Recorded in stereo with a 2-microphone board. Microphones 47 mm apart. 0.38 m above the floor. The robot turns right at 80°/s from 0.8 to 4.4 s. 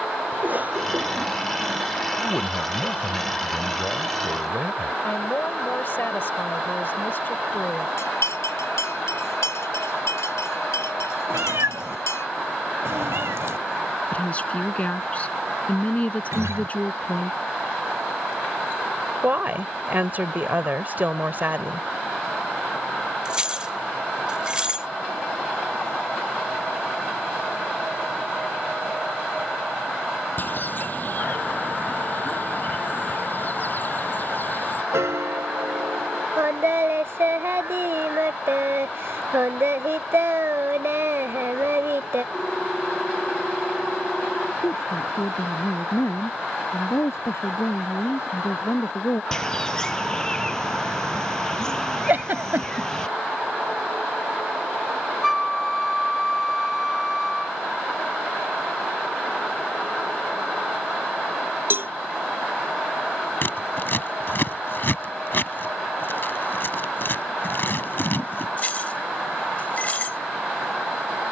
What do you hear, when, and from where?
0.3 s a cough: 145° right; by 1.9 s 60° right
2.2 s a man speaking: 30° left; by 4.9 s 155° right
5.0 s a woman speaking: 45° left (ahead or behind)
8.0 s a bell: 75° left (ahead or behind)
11.3 s a cat meowing: 70° right (ahead or behind)
14.1 s a woman speaking: 35° left (ahead or behind)
16.3 s a guitar: 80° right
19.2 s a woman speaking: 45° right (ahead or behind)
23.2 s keys jangling: 20° right (ahead or behind)
30.4 s a bird: 45° left (ahead or behind)
34.9 s a piano: 75° right (ahead or behind)
36.4 s singing: 60° right (ahead or behind)
42.3 s a ringtone: 35° left (ahead or behind)
44.6 s a woman speaking: 85° left
49.3 s a bird: 15° left (ahead or behind)
52.1 s a giggle: 50° right (ahead or behind)
55.2 s a flute: 5° left (ahead or behind)
61.7 s a cowbell: 55° right (ahead or behind)
63.4 s scissors: 50° left (ahead or behind)
68.6 s keys jangling: 35° left (ahead or behind)